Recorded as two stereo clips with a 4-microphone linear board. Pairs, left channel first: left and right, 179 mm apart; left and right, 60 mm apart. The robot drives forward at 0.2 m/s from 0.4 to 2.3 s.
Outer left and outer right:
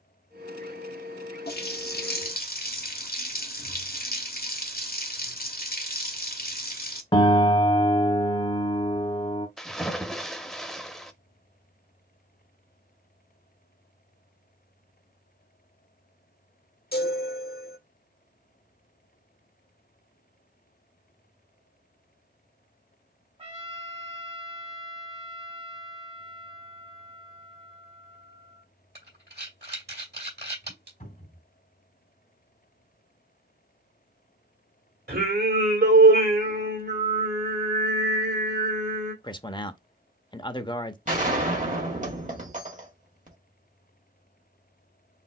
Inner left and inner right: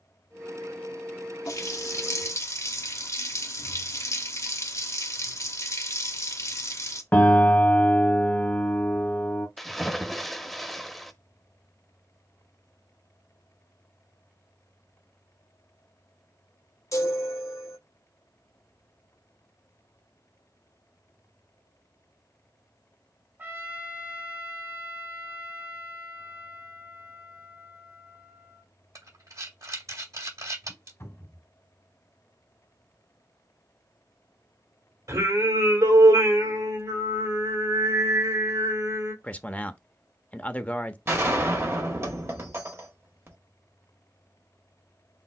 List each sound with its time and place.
1.5 s a running tap: 60° left (ahead or behind), 0.8 m; by 7.0 s 55° left (ahead or behind), 0.8 m
7.1 s a piano: 25° left (ahead or behind), 0.5 m
9.6 s a splash: centre (ahead or behind), 0.6 m
16.9 s a chime: 60° left (ahead or behind), 0.8 m
23.4 s a trumpet: 35° right (ahead or behind), 1.3 m
28.9 s breathing: 70° right (ahead or behind), 2 m
31.0 s a cupboard door: 45° left (ahead or behind), 2 m
35.1 s singing: 60° right (ahead or behind), 1.9 m
39.2 s a man speaking: 25° left (ahead or behind), 0.5 m
41.1 s a gunshot: 45° right (ahead or behind), 1.6 m